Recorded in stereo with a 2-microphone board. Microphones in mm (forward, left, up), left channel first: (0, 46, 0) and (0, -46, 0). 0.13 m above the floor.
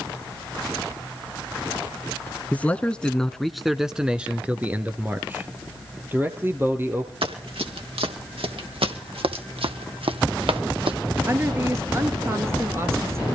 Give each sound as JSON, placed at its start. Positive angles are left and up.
{"t": 2.5, "sound": "a man speaking", "side_deg": 20, "distance_m": 1.2}
{"t": 7.2, "sound": "running footsteps", "side_deg": -80, "distance_m": 3.5}
{"t": 11.3, "sound": "a woman speaking", "side_deg": -30, "distance_m": 1.8}